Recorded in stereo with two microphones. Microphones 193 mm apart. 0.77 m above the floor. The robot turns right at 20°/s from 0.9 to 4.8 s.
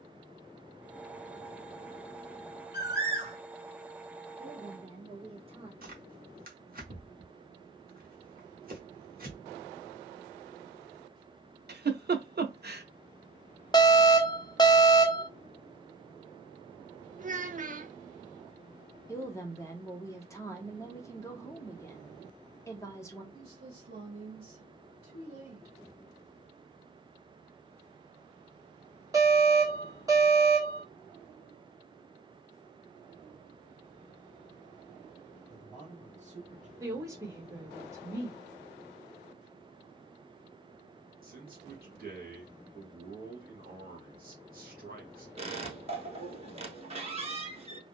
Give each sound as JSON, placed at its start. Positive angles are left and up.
{"t": 2.7, "sound": "a bird", "side_deg": -20, "distance_m": 2.0}
{"t": 4.4, "sound": "a woman speaking", "side_deg": -20, "distance_m": 1.7}
{"t": 5.8, "sound": "tearing paper", "side_deg": -50, "distance_m": 0.9}
{"t": 11.7, "sound": "a giggle", "side_deg": -55, "distance_m": 0.5}
{"t": 13.7, "sound": "an alarm", "side_deg": 20, "distance_m": 0.5}
{"t": 17.2, "sound": "a child speaking", "side_deg": -40, "distance_m": 0.6}
{"t": 19.1, "sound": "a woman speaking", "side_deg": 15, "distance_m": 0.7}
{"t": 23.3, "sound": "a woman speaking", "side_deg": -55, "distance_m": 1.4}
{"t": 29.1, "sound": "an alarm", "side_deg": -15, "distance_m": 1.5}
{"t": 35.5, "sound": "a man speaking", "side_deg": -35, "distance_m": 1.8}
{"t": 36.8, "sound": "a woman speaking", "side_deg": -15, "distance_m": 1.6}
{"t": 41.2, "sound": "a man speaking", "side_deg": -45, "distance_m": 1.5}
{"t": 45.4, "sound": "a squeak", "side_deg": -30, "distance_m": 0.8}